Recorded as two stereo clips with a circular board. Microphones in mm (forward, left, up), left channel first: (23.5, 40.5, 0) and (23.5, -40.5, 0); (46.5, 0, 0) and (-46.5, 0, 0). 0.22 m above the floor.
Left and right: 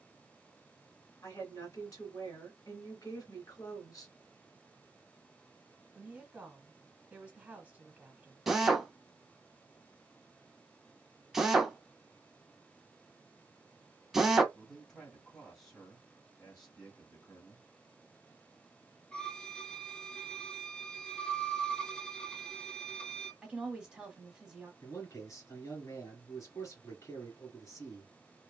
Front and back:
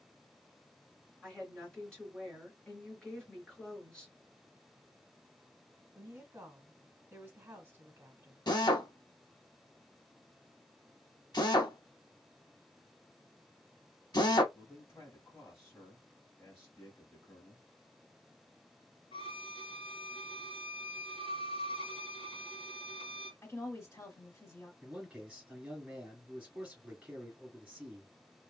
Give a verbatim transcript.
I had nothing to wear, and you gave me clothes. When he had gone, there was the house to look after. Moving Private Cross, sir, asked Dick of the colonel. I can always tell from the physiognomy. In one case, a young man who was forcibly carried over the sea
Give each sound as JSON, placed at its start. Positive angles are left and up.
{"t": 1.2, "sound": "a woman speaking", "azimuth_deg": 80, "distance_m": 1.8}
{"t": 6.0, "sound": "a woman speaking", "azimuth_deg": -140, "distance_m": 1.1}
{"t": 8.5, "sound": "a drill", "azimuth_deg": -5, "distance_m": 0.7}
{"t": 14.5, "sound": "a man speaking", "azimuth_deg": 0, "distance_m": 1.8}
{"t": 19.1, "sound": "a violin", "azimuth_deg": 10, "distance_m": 1.0}
{"t": 23.4, "sound": "a woman speaking", "azimuth_deg": -20, "distance_m": 1.2}
{"t": 24.8, "sound": "a man speaking", "azimuth_deg": 100, "distance_m": 2.0}